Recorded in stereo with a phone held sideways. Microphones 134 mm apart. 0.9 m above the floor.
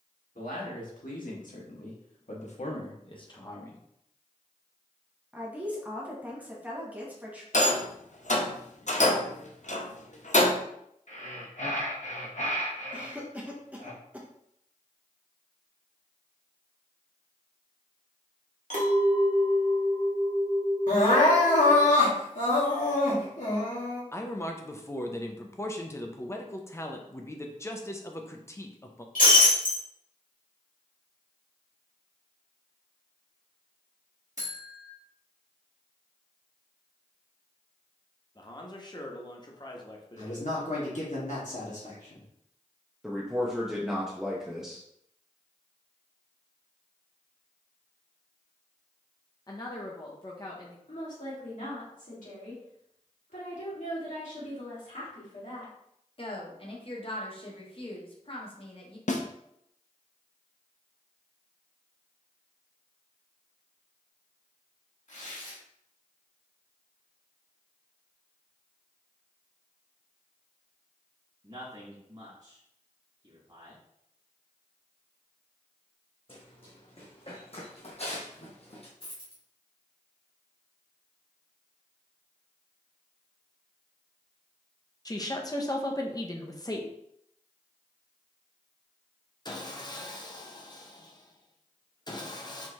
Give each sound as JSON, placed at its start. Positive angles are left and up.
{"t": 0.3, "sound": "a man speaking", "side_deg": 80, "distance_m": 2.0}
{"t": 5.3, "sound": "a woman speaking", "side_deg": -10, "distance_m": 1.3}
{"t": 7.5, "sound": "a rattle", "side_deg": 65, "distance_m": 0.6}
{"t": 11.1, "sound": "breathing", "side_deg": 60, "distance_m": 1.1}
{"t": 12.9, "sound": "a cough", "side_deg": -10, "distance_m": 0.6}
{"t": 18.7, "sound": "a clink", "side_deg": 70, "distance_m": 1.4}
{"t": 20.9, "sound": "crying", "side_deg": 70, "distance_m": 1.7}
{"t": 24.1, "sound": "a man speaking", "side_deg": 20, "distance_m": 0.5}
{"t": 29.1, "sound": "breaking glass", "side_deg": 85, "distance_m": 1.8}
{"t": 34.4, "sound": "a buzzer", "side_deg": -65, "distance_m": 1.2}
{"t": 38.4, "sound": "a man speaking", "side_deg": 30, "distance_m": 0.9}
{"t": 40.2, "sound": "a man speaking", "side_deg": 65, "distance_m": 1.9}
{"t": 43.0, "sound": "a man speaking", "side_deg": -5, "distance_m": 0.6}
{"t": 49.5, "sound": "a woman speaking", "side_deg": 30, "distance_m": 0.7}
{"t": 50.9, "sound": "a woman speaking", "side_deg": 70, "distance_m": 2.5}
{"t": 56.2, "sound": "a woman speaking", "side_deg": 40, "distance_m": 1.2}
{"t": 59.1, "sound": "a snare drum", "side_deg": 65, "distance_m": 0.6}
{"t": 65.1, "sound": "tearing paper", "side_deg": 65, "distance_m": 1.4}
{"t": 71.4, "sound": "a man speaking", "side_deg": -30, "distance_m": 1.5}
{"t": 76.3, "sound": "running footsteps", "side_deg": 45, "distance_m": 2.0}
{"t": 79.0, "sound": "a dropped coin", "side_deg": 40, "distance_m": 1.6}
{"t": 85.0, "sound": "a woman speaking", "side_deg": 30, "distance_m": 0.7}
{"t": 89.5, "sound": "sawing", "side_deg": 30, "distance_m": 0.7}